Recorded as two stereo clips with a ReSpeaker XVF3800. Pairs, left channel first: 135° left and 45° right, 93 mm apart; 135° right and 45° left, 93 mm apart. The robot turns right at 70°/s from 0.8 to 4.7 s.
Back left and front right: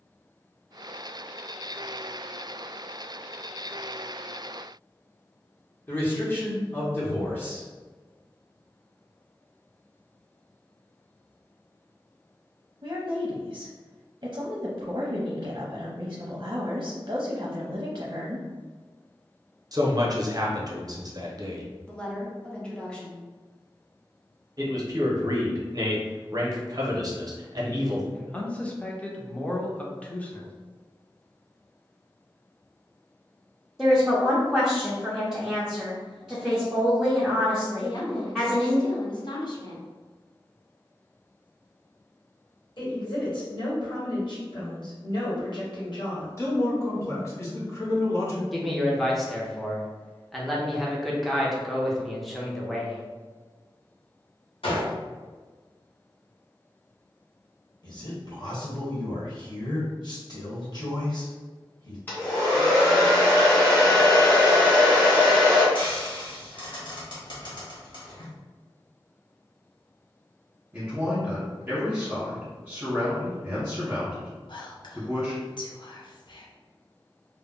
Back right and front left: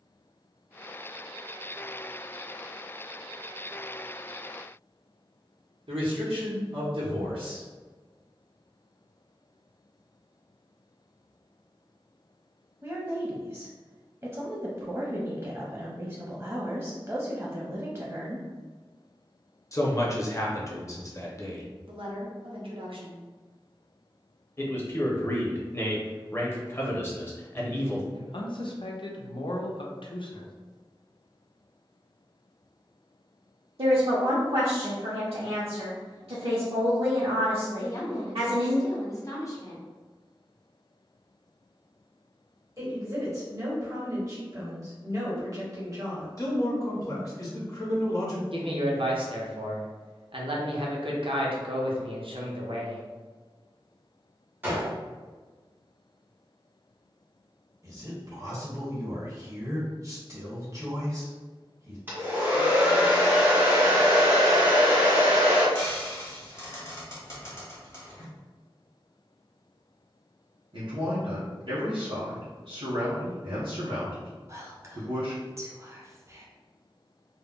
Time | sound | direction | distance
5.9 | a man speaking | 65° left | 0.8 m
12.8 | a woman speaking | 10° right | 0.6 m
19.7 | a man speaking | 85° right | 0.6 m
21.9 | a woman speaking | 55° left | 0.6 m
24.6 | a man speaking | 80° right | 0.6 m
28.1 | a man speaking | 150° right | 0.5 m
33.8 | a woman speaking | 40° left | 0.6 m
37.8 | a woman speaking | 170° left | 0.8 m
42.8 | a woman speaking | 100° left | 1.3 m
46.4 | a man speaking | 175° right | 0.7 m
48.5 | a man speaking | 45° left | 0.6 m
54.6 | a gunshot | 115° left | 1.0 m
57.8 | a man speaking | 100° left | 1.3 m
62.1 | a hair dryer | 90° left | 1.2 m
65.8 | frying | 165° left | 1.1 m
70.7 | a man speaking | 20° left | 0.8 m
74.5 | whispering | 100° left | 0.7 m